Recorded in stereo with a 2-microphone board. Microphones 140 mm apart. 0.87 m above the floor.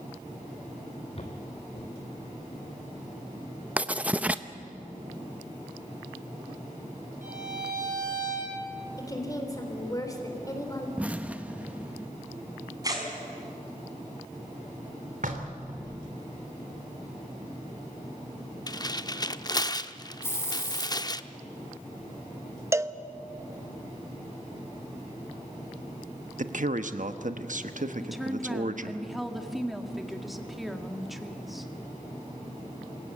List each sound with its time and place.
1.1 s footsteps: 45° left (ahead or behind), 1.9 m; by 4.3 s 65° left (ahead or behind), 2.5 m
3.8 s writing: 10° right (ahead or behind), 0.7 m
7.2 s a violin: 70° right (ahead or behind), 9 m
9.0 s a woman speaking: 25° left (ahead or behind), 3.5 m
11.0 s an explosion: 10° right (ahead or behind), 1.1 m
12.8 s tearing paper: 25° right (ahead or behind), 5 m
15.2 s knocking: 70° right (ahead or behind), 3 m
18.7 s tearing paper: 30° left (ahead or behind), 0.6 m
20.2 s a hiss: 15° left (ahead or behind), 4 m
22.7 s a cowbell: 20° right (ahead or behind), 0.7 m
26.4 s a man speaking: 65° right (ahead or behind), 1.1 m
28.0 s a woman speaking: centre (ahead or behind), 1.7 m